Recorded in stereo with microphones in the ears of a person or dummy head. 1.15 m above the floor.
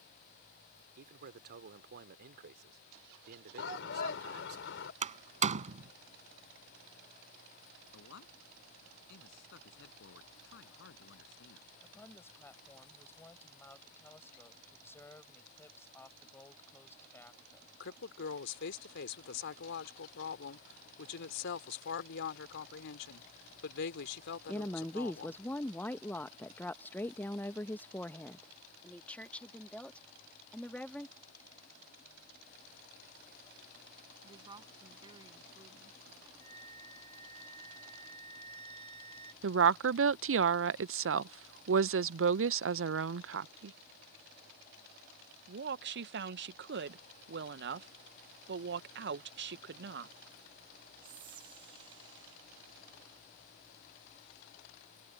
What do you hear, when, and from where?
1.0 s a man speaking: 50° right (ahead or behind)
3.6 s a shout: 65° left (ahead or behind)
5.0 s a door slam: 35° right (ahead or behind)
7.9 s a man speaking: 70° left (ahead or behind)
11.8 s a woman speaking: 15° left (ahead or behind)
17.8 s a woman speaking: 70° left (ahead or behind)
24.5 s a woman speaking: 15° left (ahead or behind)
28.8 s a woman speaking: 5° left (ahead or behind)
34.2 s a woman speaking: 20° right (ahead or behind)
36.4 s a flute: 35° right (ahead or behind)
39.4 s a woman speaking: 65° right (ahead or behind)
45.5 s a woman speaking: 55° right (ahead or behind)
51.0 s whispering: 30° right (ahead or behind)